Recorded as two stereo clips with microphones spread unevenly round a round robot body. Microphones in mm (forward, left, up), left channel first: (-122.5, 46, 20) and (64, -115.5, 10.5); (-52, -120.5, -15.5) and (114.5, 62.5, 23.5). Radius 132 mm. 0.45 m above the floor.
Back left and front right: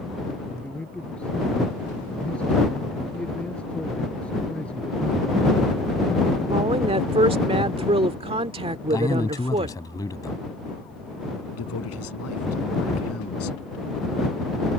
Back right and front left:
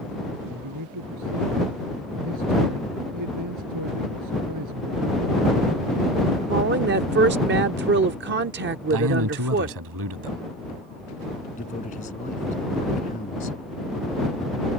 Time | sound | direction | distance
0.5 | a man speaking | 55° left | ?
6.5 | a woman speaking | 15° left | ?
8.9 | a man speaking | 60° left | ?
11.5 | a man speaking | 165° left | ?